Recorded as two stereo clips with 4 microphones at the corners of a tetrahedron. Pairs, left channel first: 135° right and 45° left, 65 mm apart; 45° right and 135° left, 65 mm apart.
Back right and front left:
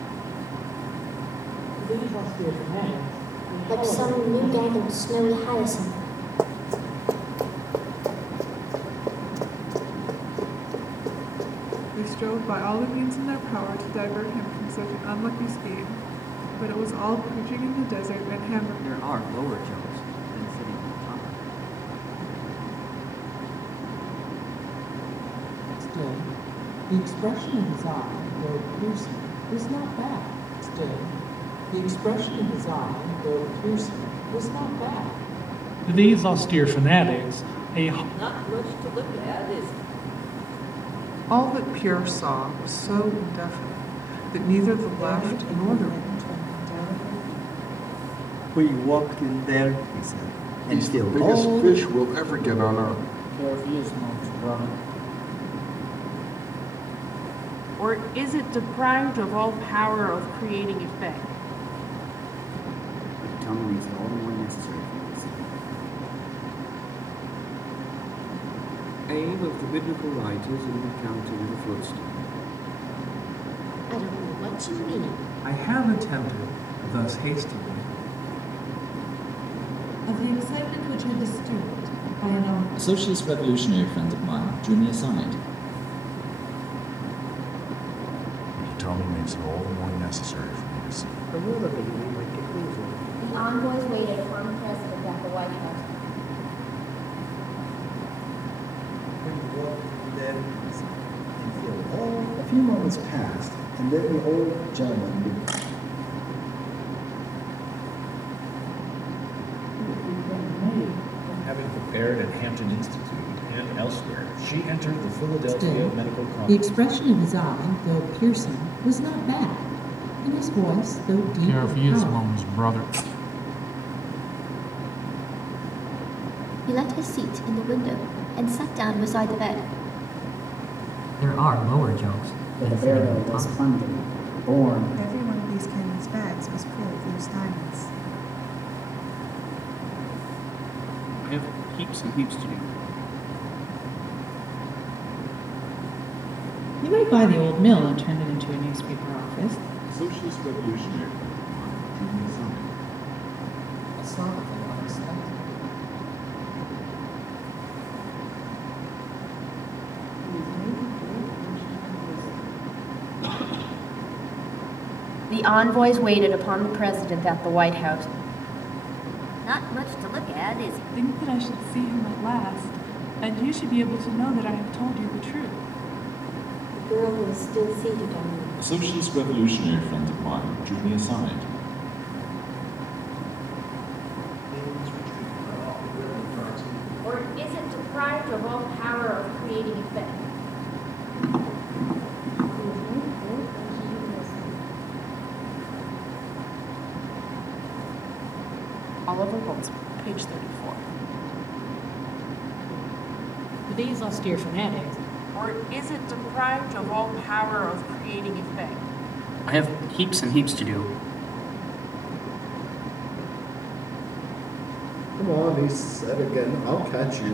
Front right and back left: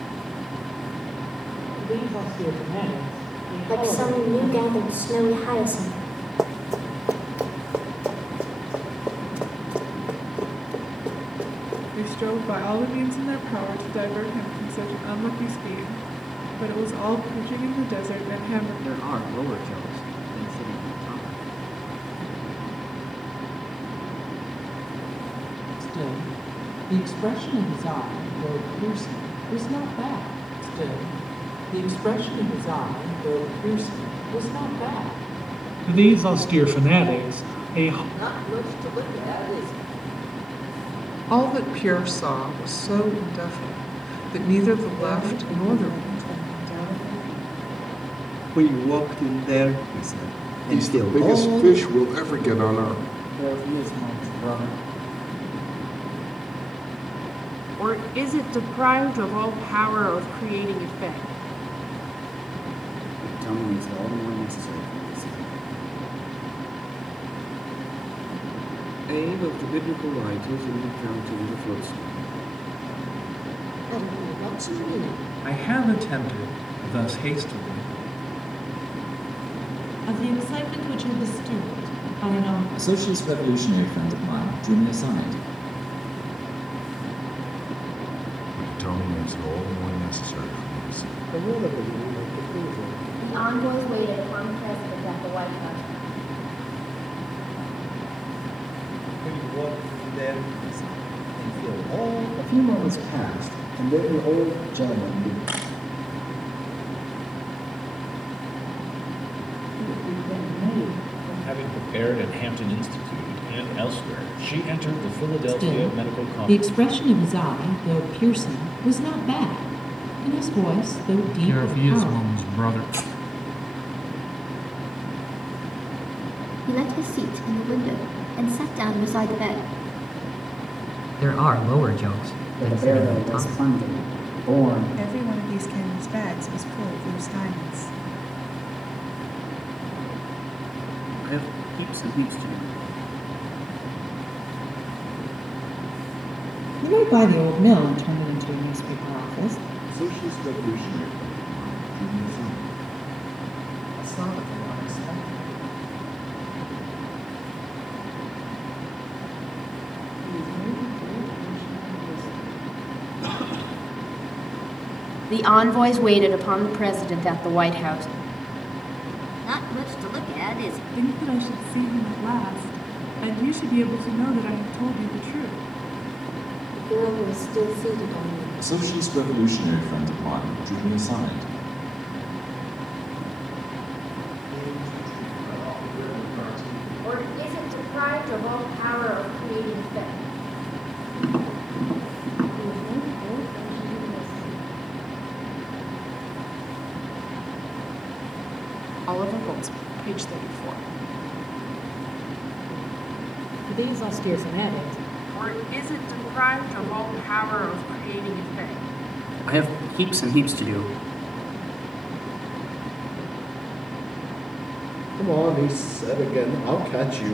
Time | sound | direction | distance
1.8 | a man speaking | 70° left | 4.5 m
3.7 | a woman speaking | 70° left | 7.5 m
6.4 | running footsteps | 95° left | 0.7 m
11.9 | a woman speaking | 80° left | 1.8 m
18.8 | a man speaking | 75° left | 1.2 m
25.8 | a woman speaking | 45° left | 6.5 m
30.6 | a woman speaking | 70° left | 7 m
35.9 | a man speaking | straight behind | 1.1 m
38.1 | a woman speaking | 115° left | 6 m
41.3 | a woman speaking | 35° left | 1.5 m
44.9 | a woman speaking | 90° left | 5.5 m
48.5 | a man speaking | 70° left | 1.3 m
50.7 | a man speaking | 60° left | 1.5 m
53.2 | a man speaking | 90° left | 6.5 m
57.8 | a woman speaking | 85° left | 1.1 m
63.2 | a man speaking | 90° left | 1.8 m
69.1 | a man speaking | 80° left | 1.7 m
73.9 | a woman speaking | 130° left | 3 m
75.4 | a man speaking | 45° left | 2.5 m
80.1 | a woman speaking | 50° left | 4.5 m
82.7 | a man speaking | 140° left | 5.5 m
88.6 | a man speaking | 60° right | 1.0 m
91.3 | a man speaking | 130° left | 2.5 m
93.2 | a woman speaking | 85° left | 6.5 m
99.2 | a man speaking | 55° left | 2.5 m
102.4 | a man speaking | 85° left | 5 m
105.5 | a camera shutter | 75° left | 2.5 m
109.8 | a woman speaking | 90° left | 6.5 m
111.5 | a man speaking | 55° left | 3 m
115.5 | a woman speaking | 45° left | 3.5 m
121.3 | a man speaking | 85° right | 1.2 m
122.9 | tearing paper | 85° left | 1.5 m
126.7 | a woman speaking | 135° left | 1.2 m
131.2 | a man speaking | 120° right | 1.4 m
132.6 | a man speaking | 90° left | 9 m
135.0 | a woman speaking | 45° left | 2 m
141.2 | a man speaking | 170° left | 1.8 m
146.8 | a woman speaking | 150° left | 3.5 m
149.8 | a man speaking | 95° left | 1.9 m
153.9 | a man speaking | 60° left | 8 m
160.2 | a woman speaking | 100° left | 4 m
163.2 | a cough | 95° left | 8.5 m
165.3 | a woman speaking | 35° left | 1.1 m
169.4 | a woman speaking | 70° left | 1.5 m
170.9 | a woman speaking | 160° left | 1.6 m
176.8 | a woman speaking | 120° left | 5.5 m
178.6 | a man speaking | 105° left | 4.5 m
184.5 | a man speaking | 135° left | 8 m
187.0 | a woman speaking | 125° left | 8 m
191.2 | tapping | 80° left | 2.0 m
192.6 | a woman speaking | 75° left | 3.5 m
199.1 | a woman speaking | 60° left | 1.1 m
203.7 | a man speaking | 140° left | 1.7 m
205.3 | a woman speaking | 55° right | 1.1 m
209.5 | a man speaking | 125° left | 1.6 m
215.2 | a man speaking | 60° left | 2.5 m